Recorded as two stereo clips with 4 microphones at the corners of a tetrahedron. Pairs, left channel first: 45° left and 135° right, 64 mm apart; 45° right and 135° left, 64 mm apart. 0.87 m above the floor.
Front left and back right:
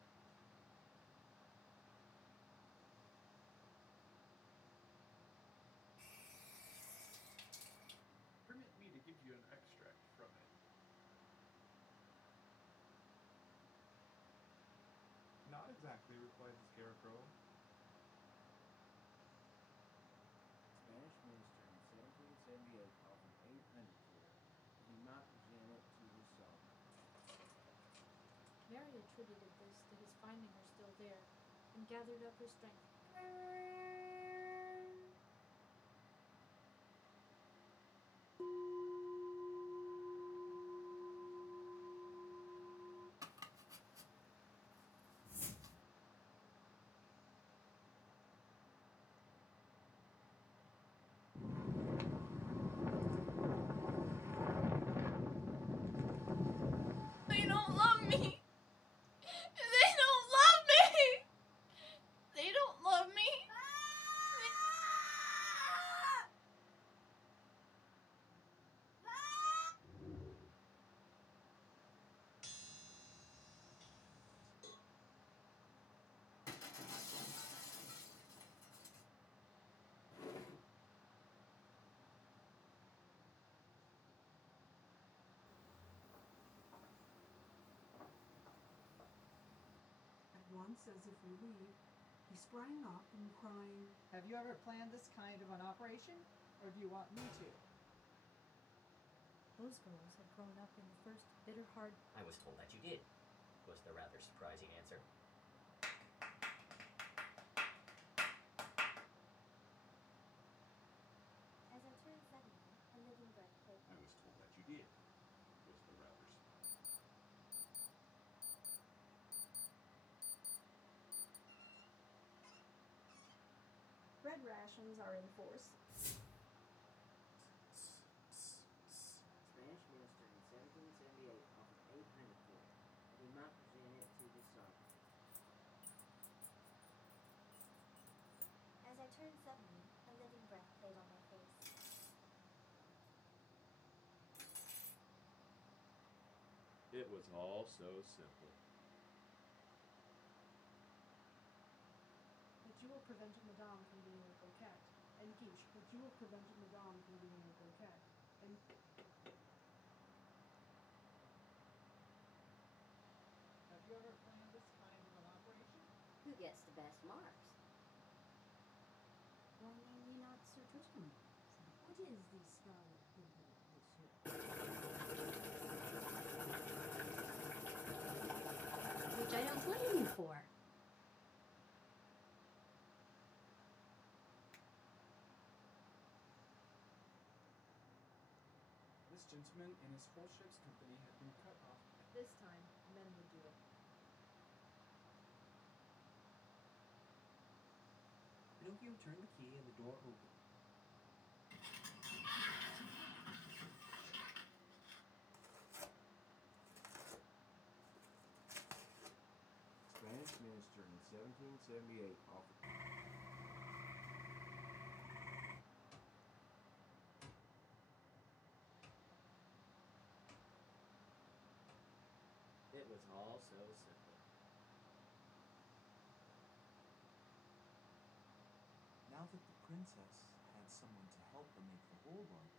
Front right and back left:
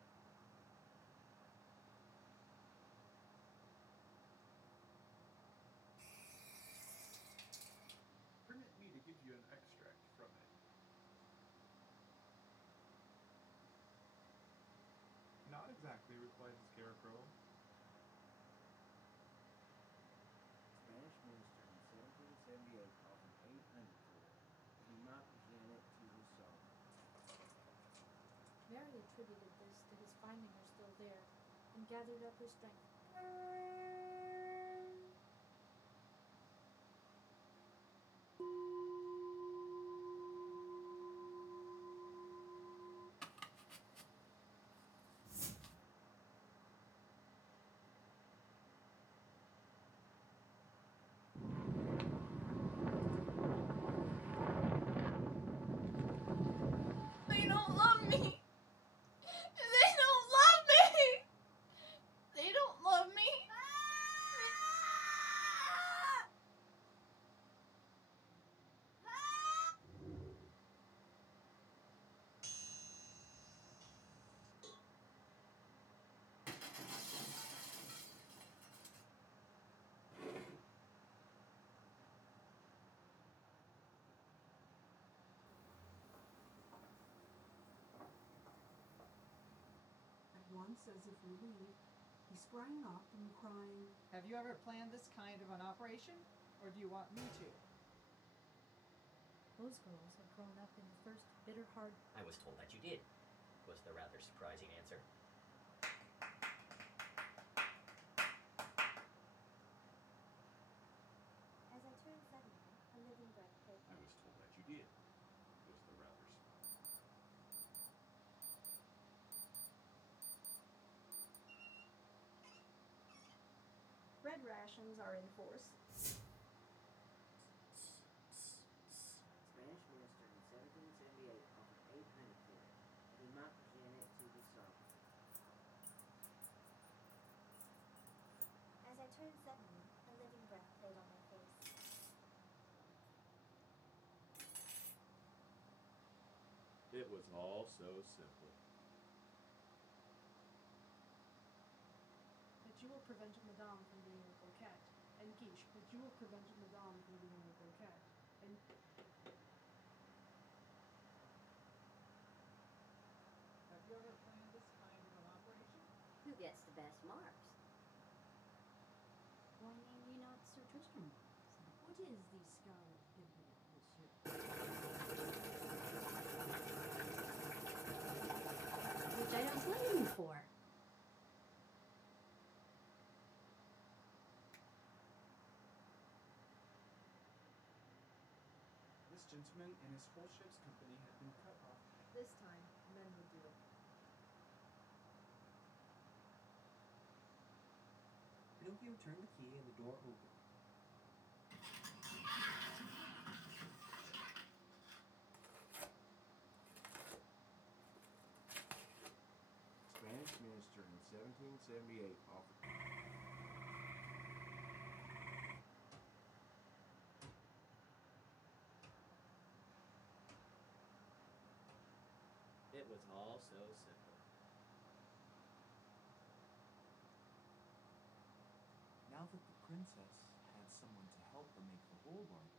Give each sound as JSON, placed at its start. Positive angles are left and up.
{"t": 6.0, "sound": "a running tap", "azimuth_deg": 115, "distance_m": 2.0}
{"t": 8.5, "sound": "a man speaking", "azimuth_deg": 110, "distance_m": 1.7}
{"t": 15.4, "sound": "a man speaking", "azimuth_deg": 90, "distance_m": 1.3}
{"t": 20.8, "sound": "a man speaking", "azimuth_deg": 90, "distance_m": 0.8}
{"t": 26.9, "sound": "a rattle", "azimuth_deg": 115, "distance_m": 1.9}
{"t": 28.7, "sound": "a woman speaking", "azimuth_deg": 125, "distance_m": 1.1}
{"t": 33.0, "sound": "a flute", "azimuth_deg": 165, "distance_m": 0.6}
{"t": 38.4, "sound": "a bell", "azimuth_deg": 145, "distance_m": 0.8}
{"t": 43.2, "sound": "chopping", "azimuth_deg": -125, "distance_m": 0.6}
{"t": 45.2, "sound": "a whoosh", "azimuth_deg": 100, "distance_m": 1.0}
{"t": 51.4, "sound": "snoring", "azimuth_deg": -170, "distance_m": 0.5}
{"t": 57.3, "sound": "crying", "azimuth_deg": -50, "distance_m": 0.6}
{"t": 63.5, "sound": "a shout", "azimuth_deg": 85, "distance_m": 1.1}
{"t": 69.8, "sound": "a whoosh", "azimuth_deg": 80, "distance_m": 2.0}
{"t": 72.4, "sound": "a chime", "azimuth_deg": 130, "distance_m": 1.4}
{"t": 74.6, "sound": "a cowbell", "azimuth_deg": 65, "distance_m": 1.5}
{"t": 76.5, "sound": "breaking glass", "azimuth_deg": 70, "distance_m": 1.5}
{"t": 80.1, "sound": "a drawer", "azimuth_deg": 55, "distance_m": 0.9}
{"t": 85.5, "sound": "footsteps", "azimuth_deg": -20, "distance_m": 1.0}
{"t": 90.3, "sound": "a woman speaking", "azimuth_deg": 125, "distance_m": 2.0}
{"t": 94.1, "sound": "a woman speaking", "azimuth_deg": 45, "distance_m": 1.1}
{"t": 97.2, "sound": "a gunshot", "azimuth_deg": 115, "distance_m": 1.8}
{"t": 99.6, "sound": "a woman speaking", "azimuth_deg": 90, "distance_m": 0.7}
{"t": 102.1, "sound": "a man speaking", "azimuth_deg": 75, "distance_m": 1.5}
{"t": 105.8, "sound": "a clap", "azimuth_deg": 145, "distance_m": 1.2}
{"t": 111.7, "sound": "a woman speaking", "azimuth_deg": 100, "distance_m": 1.8}
{"t": 113.9, "sound": "a man speaking", "azimuth_deg": 75, "distance_m": 1.9}
{"t": 116.6, "sound": "an alarm", "azimuth_deg": 150, "distance_m": 0.7}
{"t": 121.5, "sound": "a squeak", "azimuth_deg": 100, "distance_m": 2.0}
{"t": 124.2, "sound": "a woman speaking", "azimuth_deg": -120, "distance_m": 1.2}
{"t": 125.9, "sound": "a whoosh", "azimuth_deg": 95, "distance_m": 2.0}
{"t": 127.4, "sound": "a hiss", "azimuth_deg": 80, "distance_m": 0.6}
{"t": 129.4, "sound": "a man speaking", "azimuth_deg": 80, "distance_m": 2.0}
{"t": 134.0, "sound": "keys jangling", "azimuth_deg": 145, "distance_m": 0.9}
{"t": 138.8, "sound": "a woman speaking", "azimuth_deg": 115, "distance_m": 2.5}
{"t": 141.6, "sound": "cutlery clinking", "azimuth_deg": 70, "distance_m": 1.5}
{"t": 146.9, "sound": "a man speaking", "azimuth_deg": 165, "distance_m": 0.7}
{"t": 152.6, "sound": "a woman speaking", "azimuth_deg": 55, "distance_m": 1.2}
{"t": 155.7, "sound": "a woman speaking", "azimuth_deg": 70, "distance_m": 0.7}
{"t": 158.7, "sound": "knocking", "azimuth_deg": 105, "distance_m": 1.4}
{"t": 163.7, "sound": "a woman speaking", "azimuth_deg": 110, "distance_m": 1.0}
{"t": 166.2, "sound": "a woman speaking", "azimuth_deg": 80, "distance_m": 2.0}
{"t": 169.6, "sound": "a woman speaking", "azimuth_deg": -100, "distance_m": 0.9}
{"t": 171.8, "sound": "a woman speaking", "azimuth_deg": 45, "distance_m": 1.2}
{"t": 174.2, "sound": "boiling", "azimuth_deg": 105, "distance_m": 1.4}
{"t": 179.2, "sound": "a woman speaking", "azimuth_deg": 160, "distance_m": 0.9}
{"t": 184.5, "sound": "a finger snap", "azimuth_deg": -40, "distance_m": 0.8}
{"t": 189.1, "sound": "a man speaking", "azimuth_deg": 75, "distance_m": 1.6}
{"t": 192.1, "sound": "a woman speaking", "azimuth_deg": -65, "distance_m": 0.8}
{"t": 198.6, "sound": "a man speaking", "azimuth_deg": 95, "distance_m": 1.5}
{"t": 201.5, "sound": "a sliding door", "azimuth_deg": 95, "distance_m": 2.0}
{"t": 205.3, "sound": "tearing paper", "azimuth_deg": -170, "distance_m": 0.5}
{"t": 209.9, "sound": "a man speaking", "azimuth_deg": 60, "distance_m": 1.3}
{"t": 212.6, "sound": "a bird", "azimuth_deg": -175, "distance_m": 0.5}
{"t": 215.9, "sound": "an alarm clock", "azimuth_deg": 125, "distance_m": 1.3}
{"t": 222.7, "sound": "a man speaking", "azimuth_deg": -140, "distance_m": 0.8}
{"t": 229.1, "sound": "a man speaking", "azimuth_deg": -100, "distance_m": 0.8}